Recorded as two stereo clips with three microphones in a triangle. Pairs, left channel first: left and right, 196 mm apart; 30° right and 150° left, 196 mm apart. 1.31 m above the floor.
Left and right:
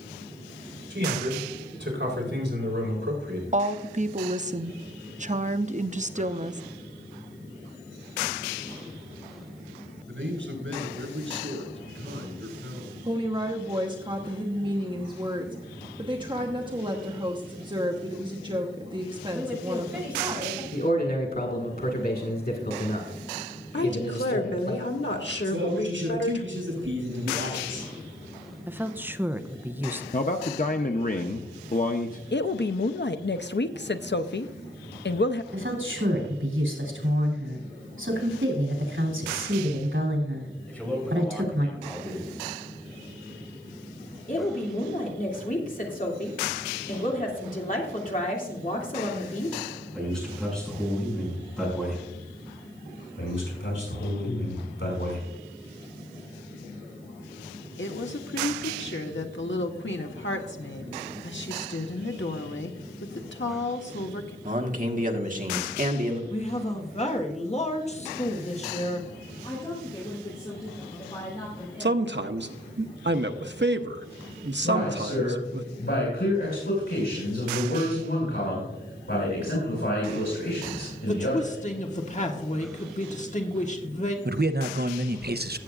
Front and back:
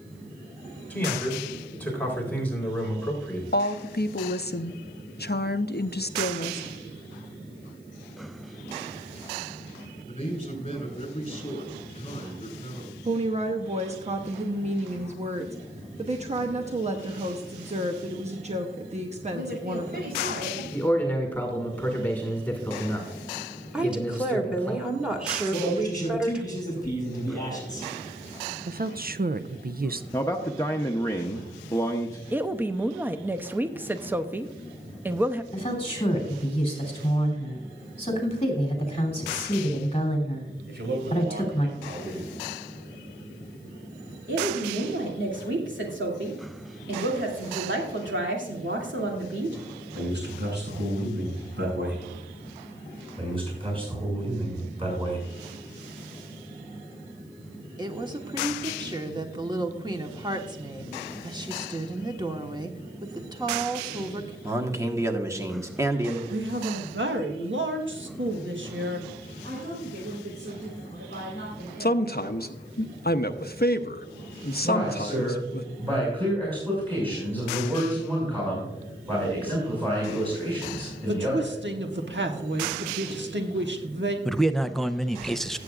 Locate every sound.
0.9 s a man speaking: 110° right, 4 m
3.5 s a woman speaking: 45° right, 0.6 m
10.1 s a man speaking: 90° right, 4 m
13.1 s a woman speaking: 155° right, 0.9 m
19.3 s a woman speaking: 175° right, 6 m
20.7 s a man speaking: 50° left, 1.8 m
23.7 s a woman speaking: 65° left, 1.5 m
25.4 s a man speaking: 100° right, 6 m
28.7 s a woman speaking: 170° right, 0.5 m
30.1 s a man speaking: 40° left, 0.7 m
32.3 s a woman speaking: 70° left, 0.6 m
35.5 s a woman speaking: 90° right, 3 m
40.7 s a man speaking: 170° left, 3 m
44.3 s a woman speaking: 135° left, 2.5 m
49.9 s a man speaking: 175° left, 6 m
53.2 s a man speaking: 85° left, 5.5 m
57.8 s a woman speaking: 85° left, 1.2 m
64.5 s a man speaking: 135° right, 1.3 m
66.3 s a woman speaking: 145° left, 1.3 m
69.4 s a woman speaking: 150° left, 4 m
71.8 s a man speaking: 65° right, 0.7 m
74.6 s a man speaking: 90° left, 5 m
81.1 s a man speaking: 140° left, 1.2 m
84.2 s a man speaking: 120° right, 0.6 m